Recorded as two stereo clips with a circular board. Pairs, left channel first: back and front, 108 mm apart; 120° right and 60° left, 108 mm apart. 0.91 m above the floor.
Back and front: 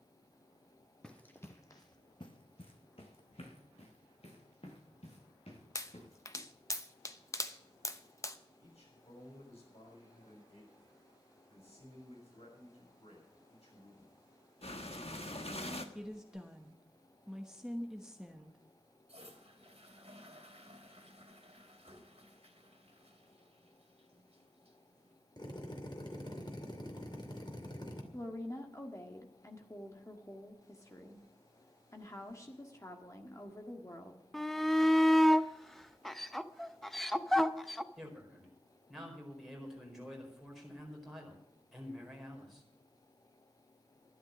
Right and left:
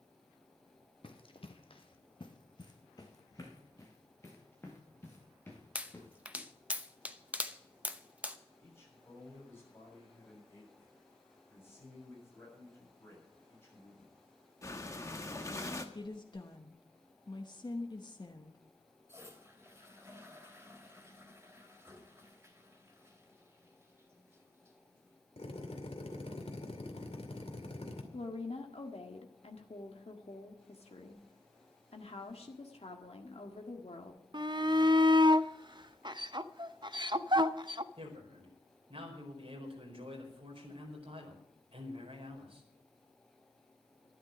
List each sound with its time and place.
1.0 s running footsteps: 100° right, 1.8 m; by 6.4 s 170° left, 7 m
5.8 s a pop: 130° left, 0.8 m
8.6 s a man speaking: 175° left, 6.5 m
14.6 s breathing: straight behind, 1.4 m
15.9 s a woman speaking: 85° right, 1.0 m
19.1 s a toilet flushing: 5° right, 2.5 m
25.4 s a drill: 140° right, 2.5 m
28.1 s a woman speaking: 120° right, 1.5 m
34.3 s a shout: 90° left, 0.6 m
38.0 s a man speaking: 85° left, 4.5 m